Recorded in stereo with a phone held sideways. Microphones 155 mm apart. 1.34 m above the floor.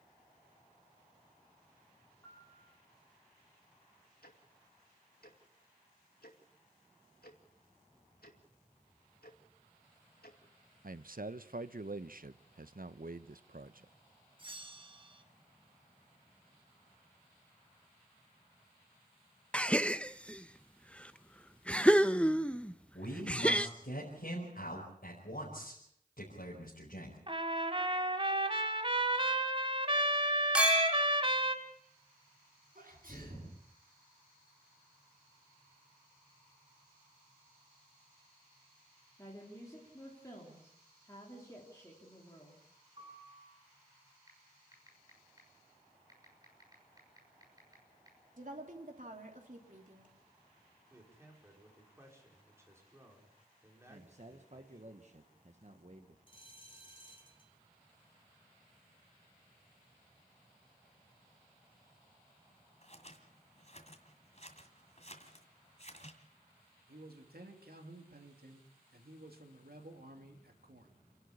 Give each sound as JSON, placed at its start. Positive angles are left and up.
{"t": 2.2, "sound": "a piano", "side_deg": 20, "distance_m": 7.5}
{"t": 4.2, "sound": "ticking", "side_deg": 80, "distance_m": 2.5}
{"t": 10.8, "sound": "a man speaking", "side_deg": -65, "distance_m": 0.7}
{"t": 14.4, "sound": "a bell", "side_deg": -35, "distance_m": 1.4}
{"t": 19.5, "sound": "a gasp", "side_deg": 5, "distance_m": 0.6}
{"t": 22.9, "sound": "a man speaking", "side_deg": 70, "distance_m": 5.0}
{"t": 27.3, "sound": "a trumpet", "side_deg": -35, "distance_m": 1.4}
{"t": 30.6, "sound": "a clink", "side_deg": -5, "distance_m": 3.0}
{"t": 32.8, "sound": "a sneeze", "side_deg": -65, "distance_m": 10.0}
{"t": 39.2, "sound": "a woman speaking", "side_deg": 20, "distance_m": 3.5}
{"t": 43.0, "sound": "a piano", "side_deg": -35, "distance_m": 8.0}
{"t": 44.3, "sound": "typing on a keyboard", "side_deg": -25, "distance_m": 6.5}
{"t": 48.4, "sound": "a woman speaking", "side_deg": -55, "distance_m": 3.0}
{"t": 50.9, "sound": "a man speaking", "side_deg": -20, "distance_m": 5.0}
{"t": 53.9, "sound": "a man speaking", "side_deg": -50, "distance_m": 1.3}
{"t": 56.3, "sound": "a bell", "side_deg": 35, "distance_m": 3.0}
{"t": 62.8, "sound": "scissors", "side_deg": 45, "distance_m": 2.0}
{"t": 66.9, "sound": "a man speaking", "side_deg": -80, "distance_m": 3.0}